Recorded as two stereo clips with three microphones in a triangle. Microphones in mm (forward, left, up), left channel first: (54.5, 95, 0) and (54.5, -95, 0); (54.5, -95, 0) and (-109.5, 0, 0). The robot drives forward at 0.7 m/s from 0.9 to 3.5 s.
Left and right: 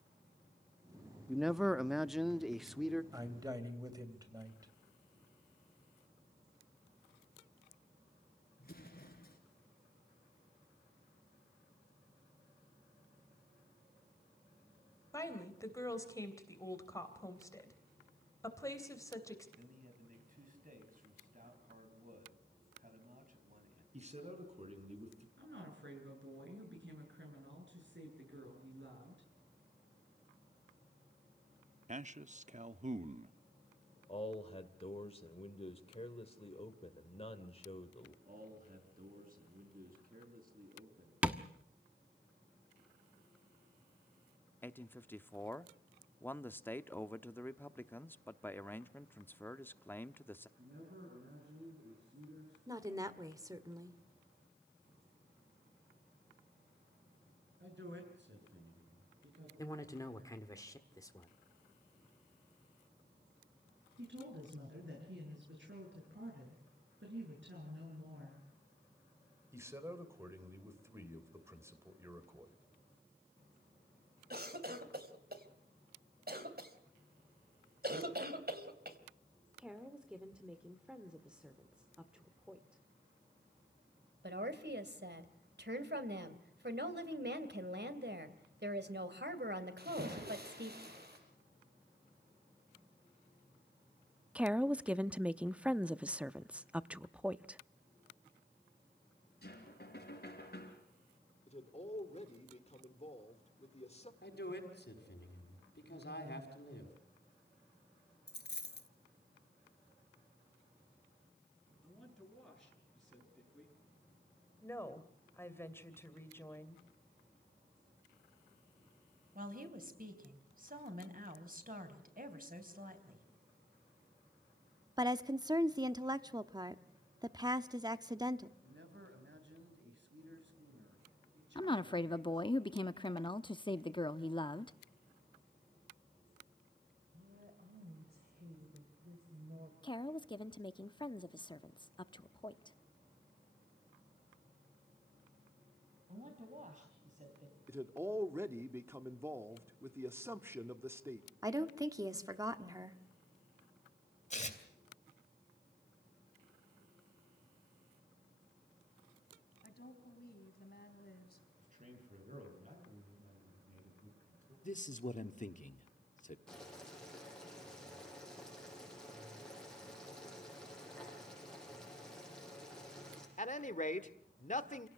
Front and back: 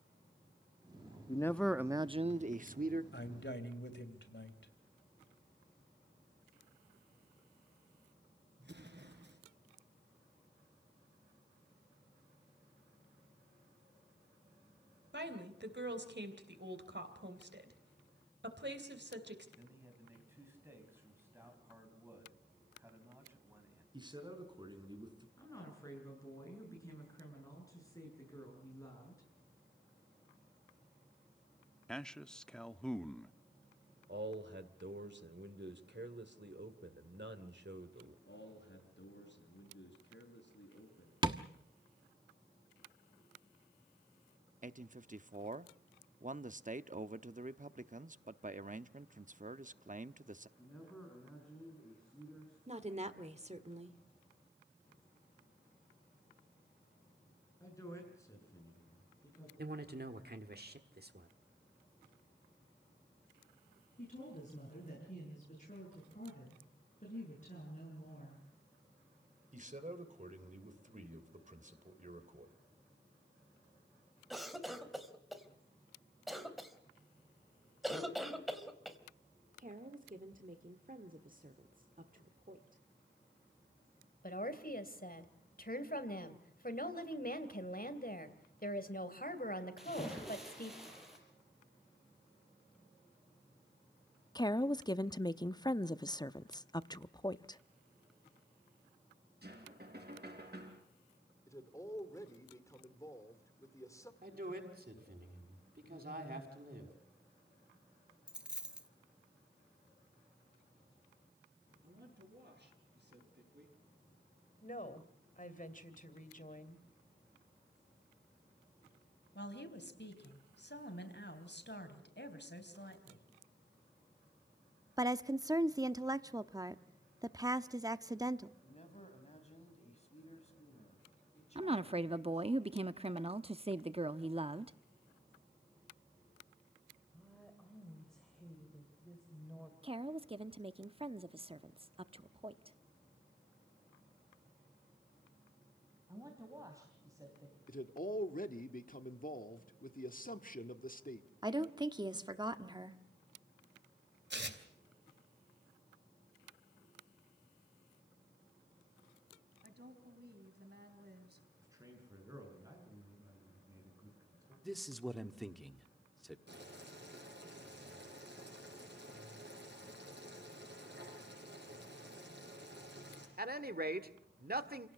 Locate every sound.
1.3 s a man speaking: 5° right, 0.6 m; by 3.0 s straight behind, 1.1 m
3.1 s a man speaking: 20° right, 3 m
8.6 s an explosion: 125° left, 4 m
15.1 s a woman speaking: 160° left, 3 m
19.6 s a man speaking: 130° right, 5.5 m
23.9 s a man speaking: 145° right, 5.5 m
25.4 s a woman speaking: 105° right, 9 m
31.9 s a man speaking: 115° right, 0.8 m
34.1 s a man speaking: 145° left, 2 m
38.2 s a man speaking: 50° right, 6 m
41.2 s tapping: 165° right, 1.2 m
44.6 s a man speaking: 165° left, 0.8 m
50.6 s a man speaking: 115° right, 7.5 m
52.7 s a woman speaking: 160° right, 1.8 m
57.6 s a man speaking: 105° right, 8.5 m
59.6 s a man speaking: 160° left, 1.5 m
64.0 s a woman speaking: 80° right, 7.5 m
69.5 s a man speaking: 165° right, 3 m
74.3 s a cough: 120° right, 3.5 m
79.6 s a woman speaking: 175° right, 1.5 m
84.2 s a woman speaking: 70° right, 2.5 m
89.8 s a splash: 120° right, 6 m
94.3 s a woman speaking: 15° right, 0.6 m
99.4 s knocking: 120° left, 4.5 m
101.5 s a man speaking: 40° left, 2 m
104.2 s a man speaking: 115° left, 5.5 m
108.3 s a dropped coin: 65° left, 1.1 m
111.8 s a man speaking: straight behind, 8.5 m
114.6 s a woman speaking: 10° left, 2.5 m
119.3 s a woman speaking: 50° right, 4 m
125.0 s a woman speaking: 145° right, 0.8 m
128.6 s a man speaking: 85° right, 4.5 m
131.6 s a woman speaking: 130° left, 0.6 m
137.1 s a woman speaking: 115° right, 3 m
139.8 s a woman speaking: 130° left, 0.8 m
146.1 s a man speaking: 135° right, 3.5 m
147.7 s a man speaking: 15° right, 1.4 m
151.4 s a woman speaking: 155° right, 1.5 m
154.3 s tearing paper: 140° left, 3 m
159.6 s a woman speaking: 120° left, 4 m
161.6 s a man speaking: 135° right, 9 m
164.6 s a man speaking: 60° left, 1.4 m
166.5 s boiling: 175° left, 7 m
173.4 s a man speaking: 130° left, 1.4 m